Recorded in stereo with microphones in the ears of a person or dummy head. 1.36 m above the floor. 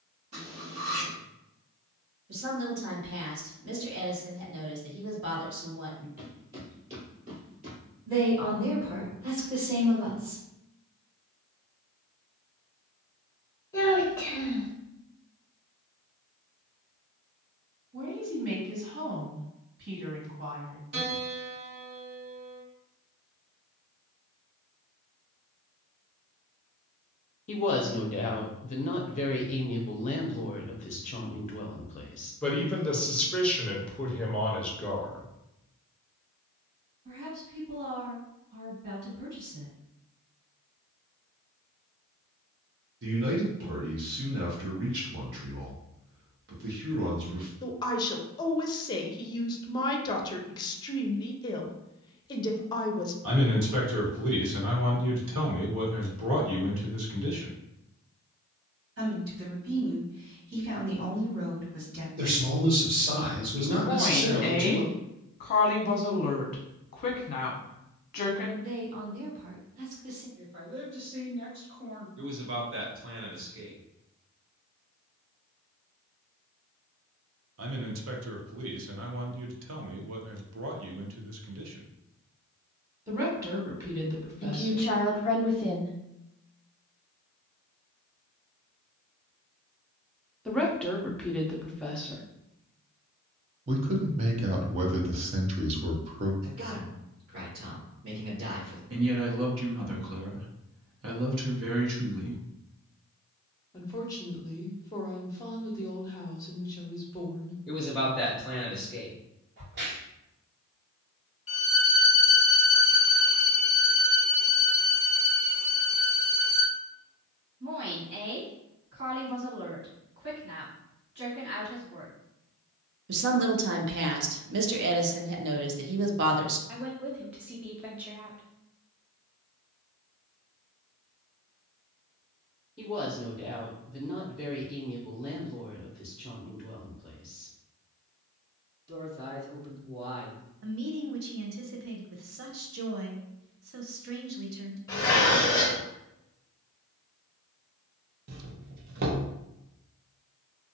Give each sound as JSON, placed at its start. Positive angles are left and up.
{"t": 0.3, "sound": "cutlery clinking", "side_deg": -40, "distance_m": 1.2}
{"t": 2.3, "sound": "a woman speaking", "side_deg": -70, "distance_m": 1.6}
{"t": 6.2, "sound": "footsteps", "side_deg": -15, "distance_m": 1.7}
{"t": 8.1, "sound": "a woman speaking", "side_deg": -20, "distance_m": 1.0}
{"t": 13.7, "sound": "a child speaking", "side_deg": 15, "distance_m": 0.9}
{"t": 17.9, "sound": "a woman speaking", "side_deg": -65, "distance_m": 1.8}
{"t": 20.9, "sound": "a piano", "side_deg": -70, "distance_m": 1.7}
{"t": 27.5, "sound": "a woman speaking", "side_deg": 40, "distance_m": 0.6}
{"t": 32.4, "sound": "a man speaking", "side_deg": 5, "distance_m": 0.7}
{"t": 37.0, "sound": "a woman speaking", "side_deg": -45, "distance_m": 1.7}
{"t": 43.0, "sound": "a man speaking", "side_deg": -65, "distance_m": 0.8}
{"t": 47.6, "sound": "a woman speaking", "side_deg": 20, "distance_m": 0.5}
{"t": 53.2, "sound": "a man speaking", "side_deg": -85, "distance_m": 1.2}
{"t": 59.0, "sound": "a woman speaking", "side_deg": -75, "distance_m": 1.6}
{"t": 62.2, "sound": "a man speaking", "side_deg": -40, "distance_m": 1.1}
{"t": 63.8, "sound": "a woman speaking", "side_deg": 50, "distance_m": 0.8}
{"t": 68.6, "sound": "a woman speaking", "side_deg": -45, "distance_m": 0.6}
{"t": 70.4, "sound": "a woman speaking", "side_deg": -55, "distance_m": 1.5}
{"t": 72.2, "sound": "a man speaking", "side_deg": -60, "distance_m": 0.8}
{"t": 77.6, "sound": "a man speaking", "side_deg": -75, "distance_m": 0.7}
{"t": 83.1, "sound": "a woman speaking", "side_deg": -20, "distance_m": 1.1}
{"t": 84.4, "sound": "a woman speaking", "side_deg": 45, "distance_m": 0.9}
{"t": 90.5, "sound": "a woman speaking", "side_deg": 5, "distance_m": 0.6}
{"t": 93.7, "sound": "a man speaking", "side_deg": -40, "distance_m": 0.6}
{"t": 96.4, "sound": "a man speaking", "side_deg": -55, "distance_m": 1.2}
{"t": 98.9, "sound": "a woman speaking", "side_deg": -75, "distance_m": 1.0}
{"t": 103.7, "sound": "a woman speaking", "side_deg": 20, "distance_m": 0.8}
{"t": 107.7, "sound": "a man speaking", "side_deg": 5, "distance_m": 0.7}
{"t": 109.6, "sound": "a crack", "side_deg": -60, "distance_m": 1.4}
{"t": 111.5, "sound": "a violin", "side_deg": 25, "distance_m": 0.6}
{"t": 117.6, "sound": "a woman speaking", "side_deg": -55, "distance_m": 1.6}
{"t": 123.1, "sound": "a woman speaking", "side_deg": -65, "distance_m": 0.6}
{"t": 126.7, "sound": "a woman speaking", "side_deg": -10, "distance_m": 0.5}
{"t": 132.8, "sound": "a woman speaking", "side_deg": 0, "distance_m": 0.7}
{"t": 138.9, "sound": "a man speaking", "side_deg": -30, "distance_m": 0.8}
{"t": 140.6, "sound": "a woman speaking", "side_deg": -65, "distance_m": 0.6}
{"t": 144.9, "sound": "dishes clattering", "side_deg": 20, "distance_m": 0.9}
{"t": 148.3, "sound": "a doorbell", "side_deg": -50, "distance_m": 0.5}